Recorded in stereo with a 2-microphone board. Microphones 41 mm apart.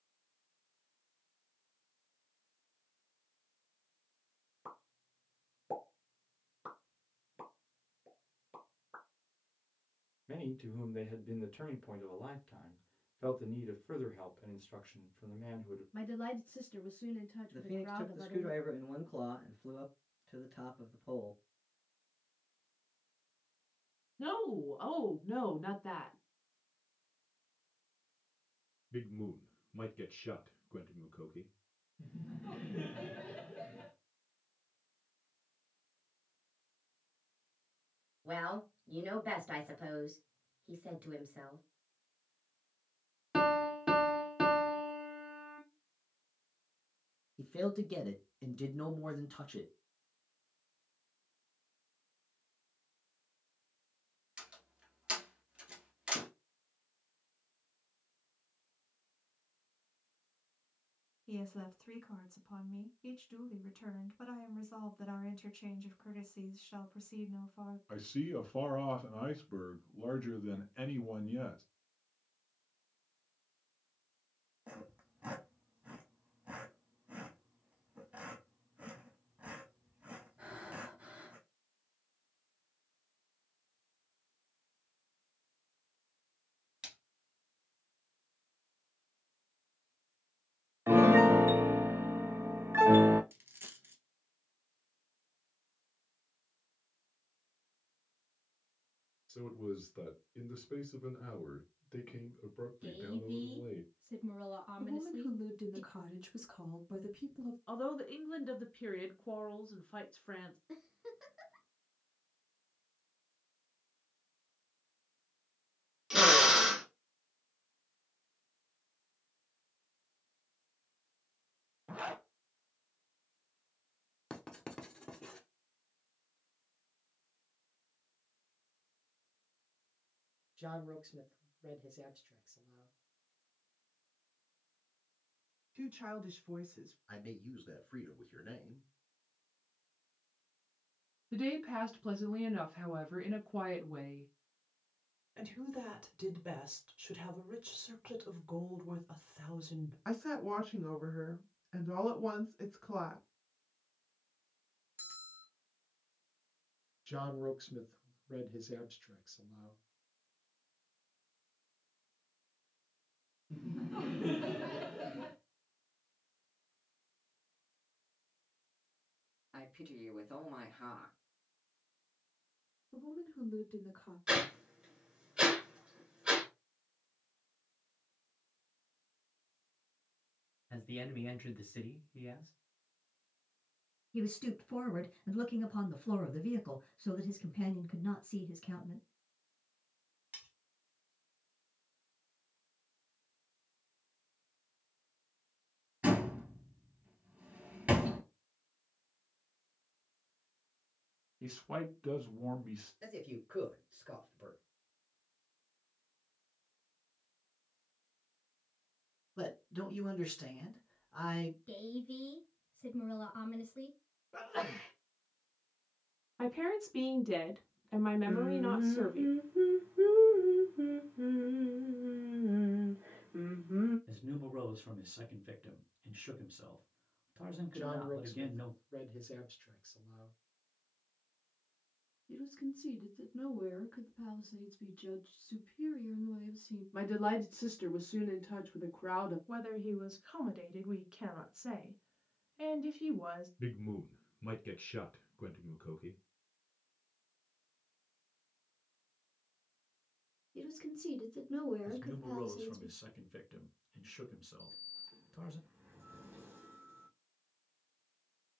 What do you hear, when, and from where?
4.7 s a pop: 30° right (ahead or behind), 2.0 m
10.3 s a man speaking: 15° left (ahead or behind), 2.0 m
15.9 s a woman speaking: 40° left (ahead or behind), 2.0 m
17.5 s a man speaking: 5° right (ahead or behind), 1.9 m
24.2 s a woman speaking: 25° left (ahead or behind), 1.1 m
28.9 s a man speaking: 35° left (ahead or behind), 2 m
32.0 s laughter: 25° left (ahead or behind), 2.5 m
38.2 s a woman speaking: 35° right (ahead or behind), 2 m
43.3 s a piano: 15° right (ahead or behind), 1.1 m
47.4 s a man speaking: 15° left (ahead or behind), 1.1 m
54.4 s a door slam: 25° right (ahead or behind), 1.6 m
61.3 s a woman speaking: 15° left (ahead or behind), 1.1 m
67.9 s a man speaking: 20° left (ahead or behind), 1.1 m
74.7 s sawing: 35° right (ahead or behind), 1.1 m
80.4 s breathing: 30° right (ahead or behind), 2 m
86.8 s a splash: 20° right (ahead or behind), 2.5 m
90.9 s a piano: 75° right (ahead or behind), 0.6 m
93.3 s a dropped coin: 65° right (ahead or behind), 0.7 m
99.3 s a man speaking: 20° left (ahead or behind), 2 m
102.8 s a woman speaking: 40° right (ahead or behind), 2 m
104.8 s a woman speaking: 20° right (ahead or behind), 1.7 m
107.7 s a woman speaking: 30° left (ahead or behind), 1.2 m
110.7 s a giggle: 10° right (ahead or behind), 1.1 m
116.1 s a drill: 15° right (ahead or behind), 1.1 m
121.9 s a zipper: 35° right (ahead or behind), 0.7 m
124.3 s writing: 20° left (ahead or behind), 0.8 m
130.6 s a man speaking: 20° right (ahead or behind), 1.3 m
135.8 s a woman speaking: 40° right (ahead or behind), 2 m
137.1 s a man speaking: 30° left (ahead or behind), 1.9 m
141.3 s a woman speaking: 25° right (ahead or behind), 1.2 m
145.4 s a woman speaking: 30° right (ahead or behind), 2 m
150.1 s a woman speaking: 5° left (ahead or behind), 1.4 m
155.0 s a bell: 50° right (ahead or behind), 0.7 m
157.1 s a man speaking: centre (ahead or behind), 1.3 m
163.5 s laughter: 5° left (ahead or behind), 1.1 m
169.5 s a man speaking: 20° right (ahead or behind), 1.8 m
172.9 s a woman speaking: 40° left (ahead or behind), 1.6 m
174.3 s a whoosh: 20° right (ahead or behind), 1.2 m
180.7 s a man speaking: 50° left (ahead or behind), 1.7 m
184.1 s a woman speaking: 30° left (ahead or behind), 2.5 m
190.3 s cutlery clinking: 40° right (ahead or behind), 1.5 m
196.0 s a door slam: 35° right (ahead or behind), 1.5 m
201.4 s a man speaking: 15° right (ahead or behind), 1.2 m
203.0 s a man speaking: 30° right (ahead or behind), 2.0 m
209.4 s a man speaking: 15° left (ahead or behind), 1.6 m
211.7 s a woman speaking: 45° left (ahead or behind), 1.9 m
214.3 s a sneeze: 5° left (ahead or behind), 1.2 m
216.4 s a woman speaking: centre (ahead or behind), 1.3 m
218.3 s singing: 60° right (ahead or behind), 1.1 m
224.1 s a man speaking: 40° right (ahead or behind), 2 m
227.7 s a man speaking: 30° left (ahead or behind), 1.8 m
232.3 s a woman speaking: 35° left (ahead or behind), 1.4 m
236.9 s a woman speaking: 35° left (ahead or behind), 1.4 m
239.5 s a woman speaking: 20° right (ahead or behind), 1.1 m
243.6 s a man speaking: 40° left (ahead or behind), 1.8 m
250.6 s a woman speaking: 20° left (ahead or behind), 1.2 m
251.9 s a man speaking: 5° right (ahead or behind), 1.3 m
254.6 s a sliding door: 75° right (ahead or behind), 1.3 m